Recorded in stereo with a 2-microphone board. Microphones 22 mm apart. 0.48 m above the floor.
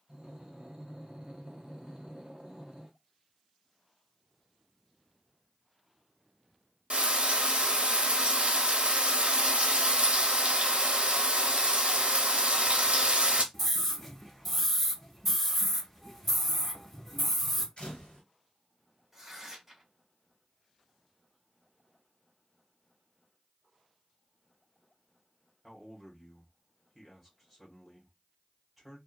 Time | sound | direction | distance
0.1 | breathing | 55° right (ahead or behind) | 1.1 m
6.9 | frying | 75° right (ahead or behind) | 0.7 m
13.5 | a scream | 10° left (ahead or behind) | 0.9 m
17.8 | a camera shutter | 55° left (ahead or behind) | 1.5 m
19.1 | tearing paper | 10° right (ahead or behind) | 1.6 m
25.6 | a man speaking | 5° right (ahead or behind) | 1.5 m